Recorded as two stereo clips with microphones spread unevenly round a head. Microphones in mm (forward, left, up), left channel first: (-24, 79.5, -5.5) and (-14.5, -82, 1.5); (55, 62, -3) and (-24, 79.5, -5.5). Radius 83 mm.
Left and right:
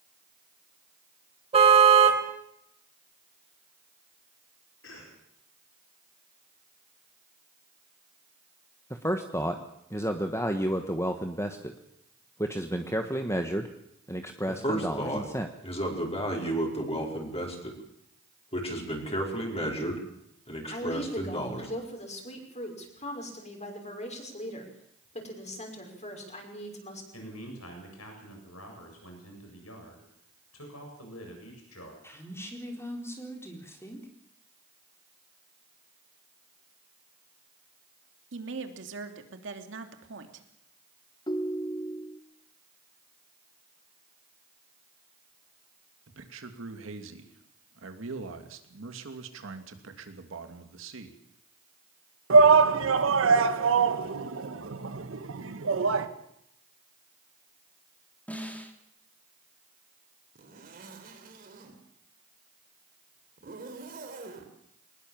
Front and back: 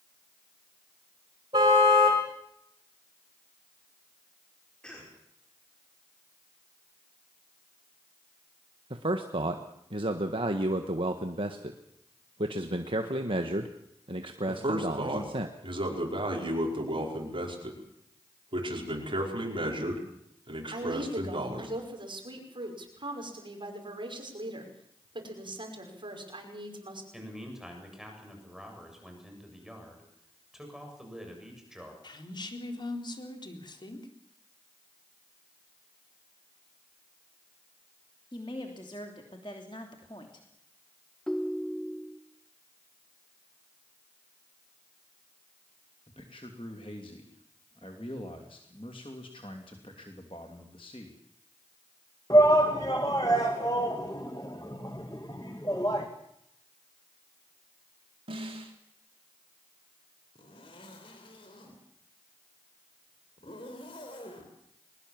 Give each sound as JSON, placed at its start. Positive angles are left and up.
{"t": 1.5, "sound": "a car horn", "azimuth_deg": -140, "distance_m": 3.0}
{"t": 4.8, "sound": "a cough", "azimuth_deg": 65, "distance_m": 5.0}
{"t": 8.9, "sound": "a man speaking", "azimuth_deg": 170, "distance_m": 1.4}
{"t": 14.5, "sound": "a man speaking", "azimuth_deg": 150, "distance_m": 5.5}
{"t": 20.7, "sound": "a woman speaking", "azimuth_deg": 145, "distance_m": 6.0}
{"t": 27.1, "sound": "a man speaking", "azimuth_deg": 85, "distance_m": 7.5}
{"t": 32.0, "sound": "a woman speaking", "azimuth_deg": 15, "distance_m": 4.0}
{"t": 38.3, "sound": "a woman speaking", "azimuth_deg": -70, "distance_m": 3.0}
{"t": 41.3, "sound": "a ringtone", "azimuth_deg": 60, "distance_m": 1.0}
{"t": 46.1, "sound": "a man speaking", "azimuth_deg": -70, "distance_m": 3.0}
{"t": 52.3, "sound": "a shout", "azimuth_deg": -80, "distance_m": 2.0}
{"t": 58.3, "sound": "a snare drum", "azimuth_deg": 175, "distance_m": 2.5}
{"t": 60.4, "sound": "a zipper", "azimuth_deg": -45, "distance_m": 3.5}